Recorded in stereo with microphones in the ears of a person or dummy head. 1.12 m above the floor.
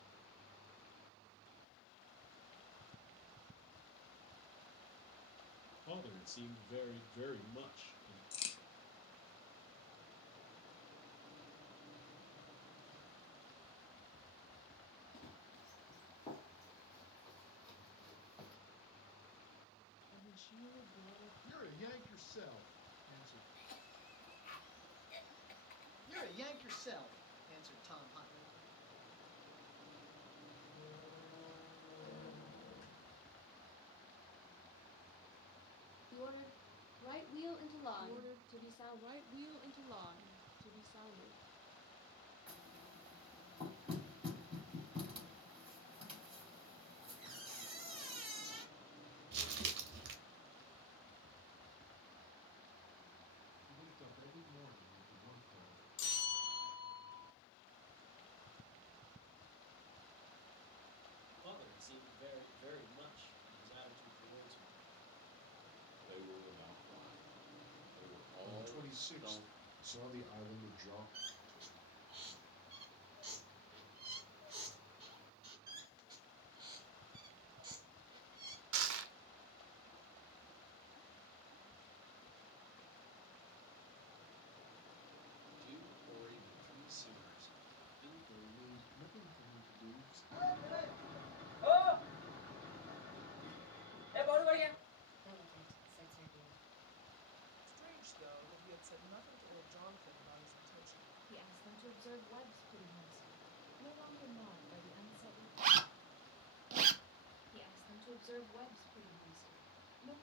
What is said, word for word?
Father, it seemed very, very much. You're a Yank yourself, answered. You're a Yank yourself, answered Tom hotly. He ordered right wheel into line. He ordered to be sounded. Right wheel into line. To be sounded. He waked up every morning with the one call. Father, it seemed very, very much in his attitude towards me. They were without flying. They were all on the twenty-sixth, saw the island of Drop. Two or even three sinners. And there was nothing for him to do. Oh! Hey, boy, what again? Strange, though, that he had said nothing to old Jonathan about his intention. He asked them to observe Webb's prudence, no longer marred by the unsettled. He asked them to observe Webb's prudence,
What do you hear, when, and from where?
5.9 s a man speaking: 35° left (ahead or behind), 0.8 m
8.3 s a crack: 30° left (ahead or behind), 0.9 m
15.1 s running footsteps: 40° left (ahead or behind), 1.4 m; by 18.6 s 5° right (ahead or behind), 2 m
20.1 s a woman speaking: 40° left (ahead or behind), 0.8 m
21.4 s a man speaking: 65° left (ahead or behind), 0.8 m
23.6 s a cough: 45° left (ahead or behind), 1.0 m
26.1 s a man speaking: 5° left (ahead or behind), 1.2 m
30.7 s a squeak: 50° left (ahead or behind), 0.7 m
36.1 s a woman speaking: 25° left (ahead or behind), 1.0 m
38.0 s a woman speaking: 20° right (ahead or behind), 0.6 m
42.5 s knocking: 30° right (ahead or behind), 3 m
49.3 s crumpling: 60° right (ahead or behind), 1.1 m
53.7 s a man speaking: 25° right (ahead or behind), 1.4 m
56.0 s a bell: 65° left (ahead or behind), 1.5 m
61.4 s a man speaking: 30° right (ahead or behind), 2.5 m
66.1 s a man speaking: 20° right (ahead or behind), 0.9 m
68.4 s a man speaking: 10° right (ahead or behind), 2.5 m
71.1 s a squeak: 30° right (ahead or behind), 1.8 m
75.7 s a squeak: 20° right (ahead or behind), 0.8 m
78.7 s crushing: 70° right (ahead or behind), 0.5 m
85.6 s a man speaking: 45° right (ahead or behind), 2.5 m
88.3 s a man speaking: 35° left (ahead or behind), 0.9 m
90.3 s a shout: 25° right (ahead or behind), 2.0 m
95.2 s a woman speaking: 5° right (ahead or behind), 1.9 m
97.7 s a woman speaking: 50° right (ahead or behind), 0.6 m
101.3 s a woman speaking: 15° left (ahead or behind), 1.0 m
105.6 s a zipper: 45° right (ahead or behind), 0.5 m
107.5 s a woman speaking: 5° right (ahead or behind), 2.0 m